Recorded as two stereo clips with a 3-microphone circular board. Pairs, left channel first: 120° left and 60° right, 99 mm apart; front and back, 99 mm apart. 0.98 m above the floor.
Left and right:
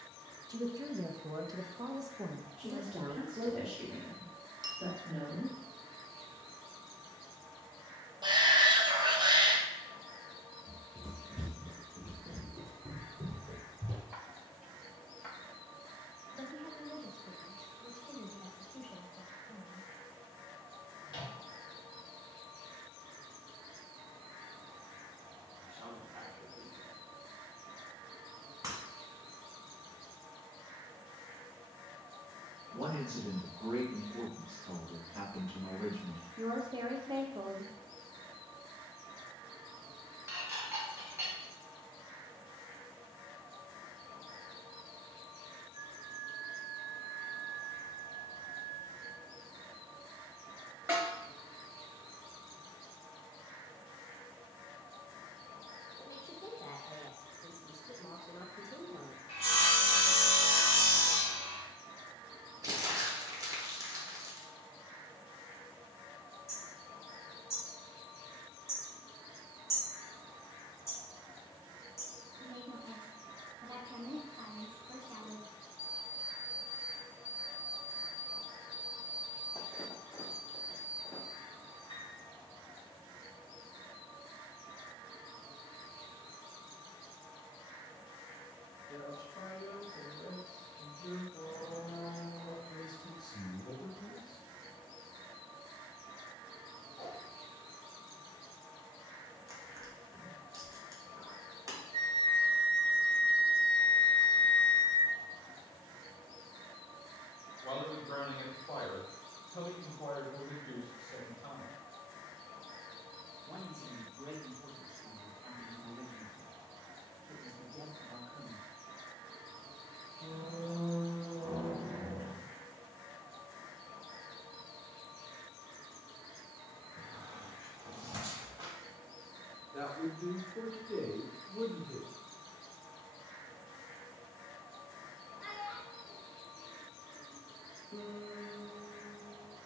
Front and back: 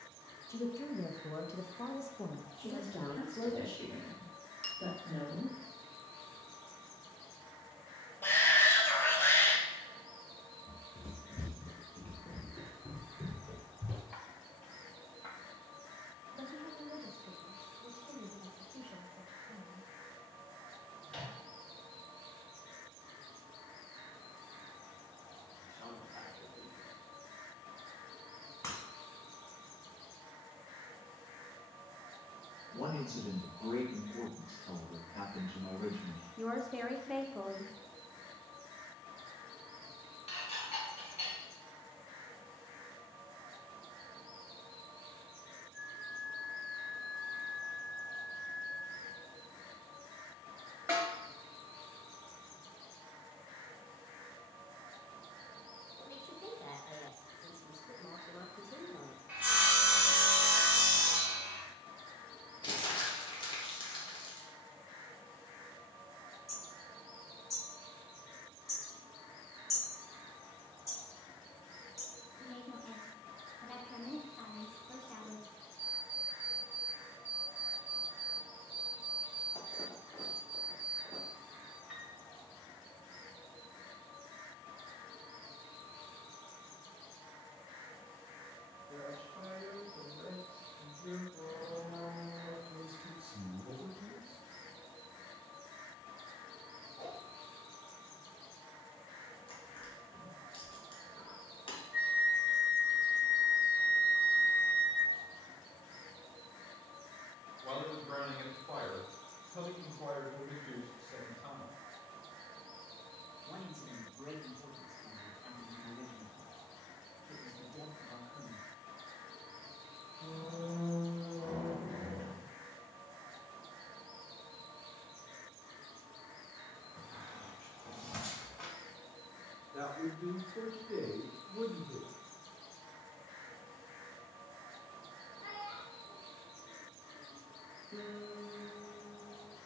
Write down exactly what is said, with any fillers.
To return, therefore, to the farthest point, she went down slowly. But no. Does he have any registers which hinge the execution of such a crime? Some faculty. One incident of great importance, however, happened to my regiment. Yours very faithfully. What makes you think that, I asked, since these footmarks are not contained on it? He made no answer, but after a minute's silence, burst out with, There are spiders and rats and dirt all. Uh, please take some liberties. While it was browning at the fire, Tully inquired for Victor's second time. One incident of great importance, however, happened to my regiment here. It was the death of our colonel. That would do for today, wouldn't it?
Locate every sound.
0.5 s a woman speaking: 45° right, 0.5 m
2.6 s a woman speaking: 20° left, 1.8 m
4.6 s a bell: 75° right, 0.6 m
8.2 s a shout: 60° right, 0.5 m
10.7 s running footsteps: 40° left, 1.4 m; by 14.0 s 105° right, 1.7 m
14.1 s footsteps: 95° right, 1.0 m; by 16.2 s 55° left, 2.5 m
16.3 s a woman speaking: 160° right, 0.7 m
21.1 s a microwave: 80° left, 1.1 m
25.6 s a man speaking: 55° right, 1.4 m
28.6 s breaking glass: 40° right, 1.0 m
32.7 s a man speaking: 10° right, 1.8 m
36.4 s a woman speaking: 90° right, 0.6 m
40.3 s dishes clattering: 5° left, 0.9 m
45.7 s a flute: 75° right, 0.7 m
50.9 s a snare drum: 120° right, 1.1 m
56.0 s a woman speaking: 60° left, 0.8 m
59.3 s sawing: 110° left, 0.9 m
62.6 s crumpling: 15° right, 0.9 m
66.5 s hammering: 60° left, 1.4 m
72.4 s a woman speaking: 85° right, 0.7 m
75.8 s an alarm clock: 60° left, 0.8 m
81.9 s a piano: 90° left, 1.8 m
88.9 s a woman speaking: 75° left, 1.2 m
91.3 s a squeak: 75° left, 1.1 m
92.7 s a man speaking: 160° left, 0.8 m
97.0 s a whoosh: 60° left, 1.1 m
99.5 s crushing: 10° right, 0.8 m
101.9 s a flute: 105° left, 0.8 m
107.6 s a man speaking: 80° left, 1.7 m
113.4 s a man speaking: 90° right, 1.1 m
120.2 s a squeak: 85° right, 1.7 m
127.0 s a squeak: 85° right, 1.5 m
129.7 s a man speaking: 170° right, 0.9 m
135.4 s a child speaking: 20° left, 1.3 m
137.9 s a piano: 45° left, 0.8 m